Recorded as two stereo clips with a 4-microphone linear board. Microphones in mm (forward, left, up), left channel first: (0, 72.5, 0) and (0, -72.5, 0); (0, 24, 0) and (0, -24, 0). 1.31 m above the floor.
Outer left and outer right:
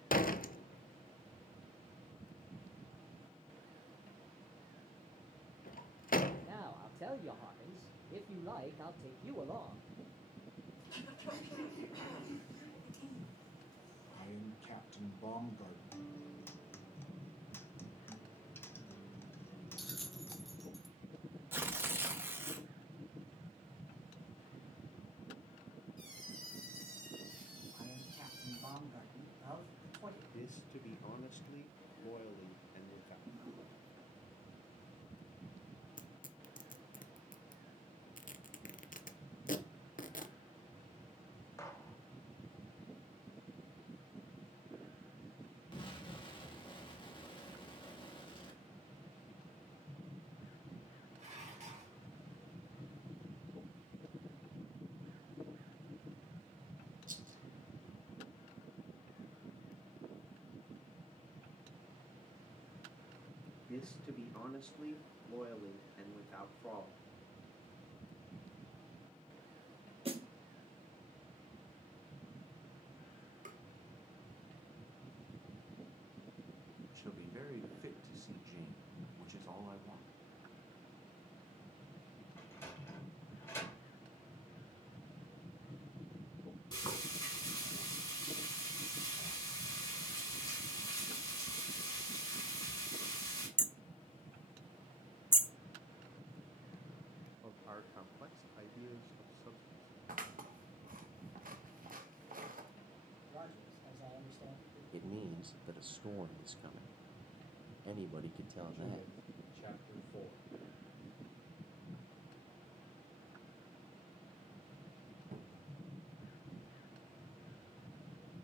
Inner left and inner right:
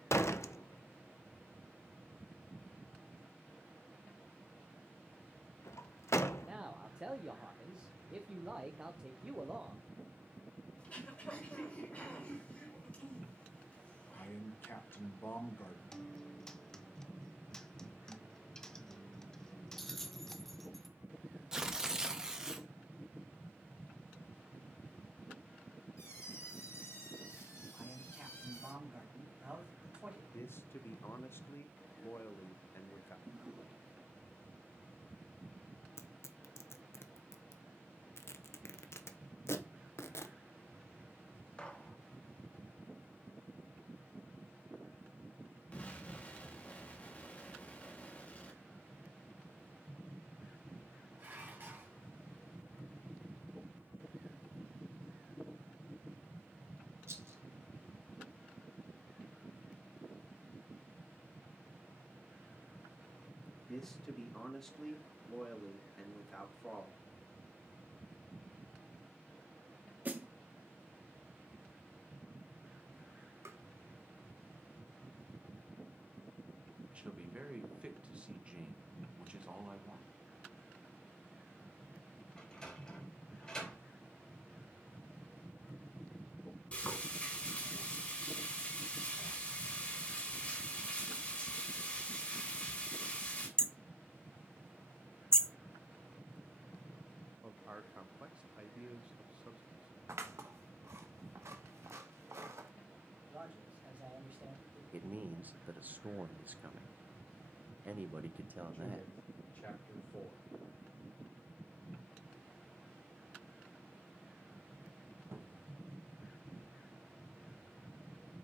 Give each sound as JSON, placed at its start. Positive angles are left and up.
{"t": 0.1, "sound": "a door slam", "side_deg": 75, "distance_m": 0.5}
{"t": 6.5, "sound": "a man speaking", "side_deg": -20, "distance_m": 0.7}
{"t": 10.8, "sound": "throat clearing", "side_deg": 30, "distance_m": 5.0}
{"t": 14.1, "sound": "a man speaking", "side_deg": 50, "distance_m": 1.5}
{"t": 15.9, "sound": "a guitar", "side_deg": 15, "distance_m": 0.6}
{"t": 19.8, "sound": "a bell", "side_deg": 0, "distance_m": 1.0}
{"t": 21.5, "sound": "tearing paper", "side_deg": -15, "distance_m": 1.0}
{"t": 26.0, "sound": "a squeak", "side_deg": 85, "distance_m": 4.5}
{"t": 27.7, "sound": "a man speaking", "side_deg": -25, "distance_m": 4.0}
{"t": 30.3, "sound": "a man speaking", "side_deg": 60, "distance_m": 0.6}
{"t": 33.3, "sound": "a drawer", "side_deg": -20, "distance_m": 0.8}
{"t": 36.0, "sound": "tearing paper", "side_deg": 70, "distance_m": 0.7}
{"t": 41.6, "sound": "a gunshot", "side_deg": 20, "distance_m": 1.5}
{"t": 45.7, "sound": "an explosion", "side_deg": 35, "distance_m": 1.9}
{"t": 51.2, "sound": "dishes clattering", "side_deg": -50, "distance_m": 2.5}
{"t": 57.1, "sound": "a rattle", "side_deg": -65, "distance_m": 0.9}
{"t": 63.7, "sound": "a man speaking", "side_deg": 5, "distance_m": 2.5}
{"t": 70.0, "sound": "a snare drum", "side_deg": -40, "distance_m": 1.3}
{"t": 73.5, "sound": "tapping", "side_deg": -70, "distance_m": 0.8}
{"t": 76.9, "sound": "a man speaking", "side_deg": -25, "distance_m": 1.3}
{"t": 82.4, "sound": "a sliding door", "side_deg": 20, "distance_m": 4.0}
{"t": 86.7, "sound": "frying", "side_deg": 30, "distance_m": 5.0}
{"t": 93.6, "sound": "hammering", "side_deg": 15, "distance_m": 0.6}
{"t": 97.4, "sound": "a man speaking", "side_deg": -25, "distance_m": 0.5}
{"t": 100.1, "sound": "scissors", "side_deg": -75, "distance_m": 1.1}
{"t": 103.3, "sound": "a man speaking", "side_deg": -35, "distance_m": 3.0}
{"t": 104.9, "sound": "a man speaking", "side_deg": -35, "distance_m": 0.6}
{"t": 108.7, "sound": "a man speaking", "side_deg": 40, "distance_m": 4.5}
{"t": 115.3, "sound": "a cupboard door", "side_deg": -65, "distance_m": 0.8}